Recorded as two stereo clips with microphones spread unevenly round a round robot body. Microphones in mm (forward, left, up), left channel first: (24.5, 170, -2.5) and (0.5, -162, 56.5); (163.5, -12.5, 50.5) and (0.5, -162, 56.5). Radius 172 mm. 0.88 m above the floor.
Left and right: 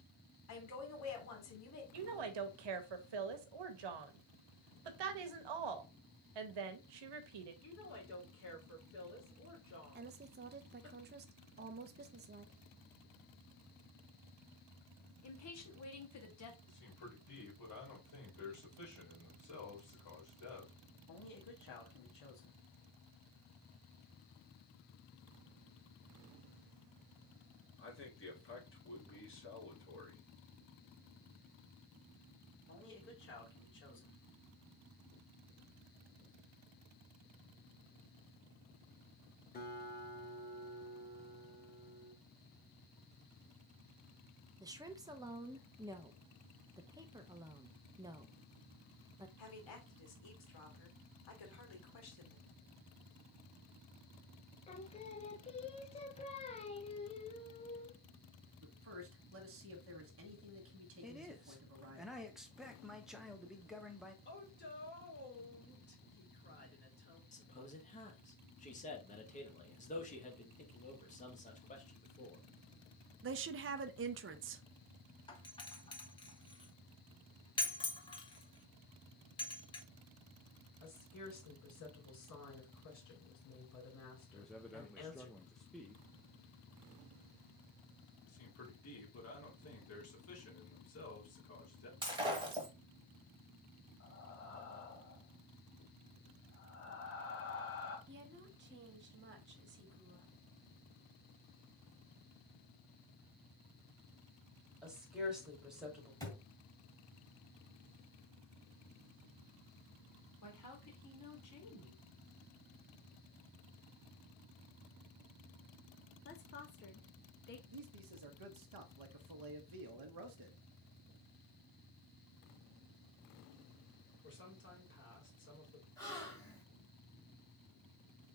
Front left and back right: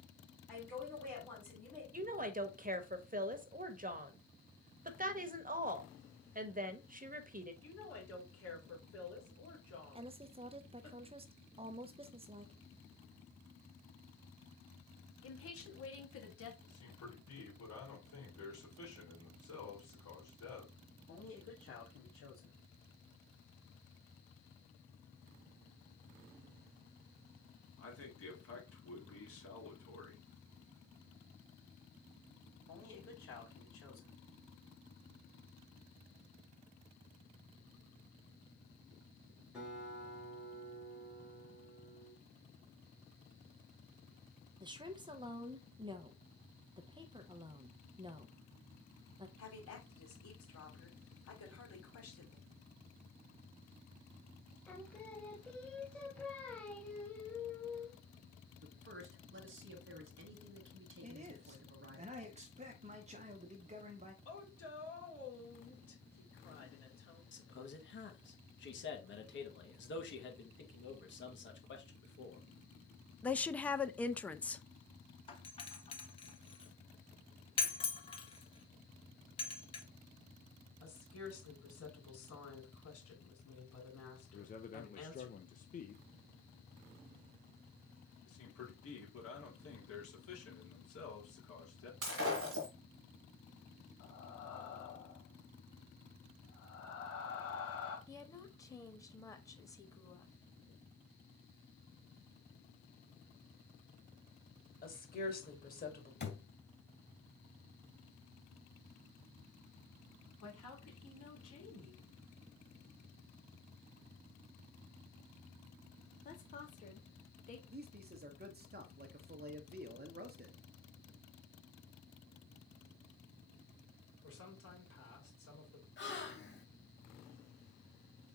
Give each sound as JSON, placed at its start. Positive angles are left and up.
{"t": 0.5, "sound": "a woman speaking", "azimuth_deg": 130, "distance_m": 2.0}
{"t": 1.9, "sound": "a woman speaking", "azimuth_deg": -85, "distance_m": 1.0}
{"t": 7.6, "sound": "a woman speaking", "azimuth_deg": 40, "distance_m": 3.0}
{"t": 9.9, "sound": "a woman speaking", "azimuth_deg": -130, "distance_m": 0.5}
{"t": 15.2, "sound": "a woman speaking", "azimuth_deg": 50, "distance_m": 1.7}
{"t": 16.7, "sound": "a man speaking", "azimuth_deg": 60, "distance_m": 2.5}
{"t": 21.1, "sound": "a man speaking", "azimuth_deg": 70, "distance_m": 1.3}
{"t": 27.8, "sound": "a man speaking", "azimuth_deg": 35, "distance_m": 2.5}
{"t": 32.7, "sound": "a man speaking", "azimuth_deg": 35, "distance_m": 3.0}
{"t": 39.5, "sound": "a guitar", "azimuth_deg": 135, "distance_m": 1.4}
{"t": 44.6, "sound": "a woman speaking", "azimuth_deg": 175, "distance_m": 0.6}
{"t": 49.4, "sound": "a woman speaking", "azimuth_deg": 70, "distance_m": 2.0}
{"t": 54.7, "sound": "singing", "azimuth_deg": 120, "distance_m": 0.5}
{"t": 58.6, "sound": "a man speaking", "azimuth_deg": -145, "distance_m": 1.2}
{"t": 61.0, "sound": "a man speaking", "azimuth_deg": 170, "distance_m": 0.8}
{"t": 64.2, "sound": "a woman speaking", "azimuth_deg": 25, "distance_m": 2.0}
{"t": 67.3, "sound": "a man speaking", "azimuth_deg": 30, "distance_m": 1.5}
{"t": 73.2, "sound": "a woman speaking", "azimuth_deg": -40, "distance_m": 0.6}
{"t": 75.3, "sound": "a doorbell", "azimuth_deg": 60, "distance_m": 0.8}
{"t": 80.8, "sound": "a woman speaking", "azimuth_deg": 55, "distance_m": 3.5}
{"t": 84.3, "sound": "a man speaking", "azimuth_deg": 10, "distance_m": 0.6}
{"t": 88.2, "sound": "a man speaking", "azimuth_deg": 40, "distance_m": 2.5}
{"t": 92.0, "sound": "breaking glass", "azimuth_deg": -160, "distance_m": 1.1}
{"t": 94.0, "sound": "breathing", "azimuth_deg": 30, "distance_m": 2.0}
{"t": 98.1, "sound": "a woman speaking", "azimuth_deg": -35, "distance_m": 1.2}
{"t": 104.8, "sound": "a woman speaking", "azimuth_deg": -5, "distance_m": 2.0}
{"t": 106.2, "sound": "a thud", "azimuth_deg": 5, "distance_m": 2.5}
{"t": 110.4, "sound": "a woman speaking", "azimuth_deg": 50, "distance_m": 2.0}
{"t": 116.2, "sound": "a woman speaking", "azimuth_deg": 75, "distance_m": 0.7}
{"t": 117.7, "sound": "a man speaking", "azimuth_deg": -105, "distance_m": 0.8}
{"t": 124.2, "sound": "a man speaking", "azimuth_deg": 35, "distance_m": 3.0}
{"t": 126.0, "sound": "a gasp", "azimuth_deg": 5, "distance_m": 1.8}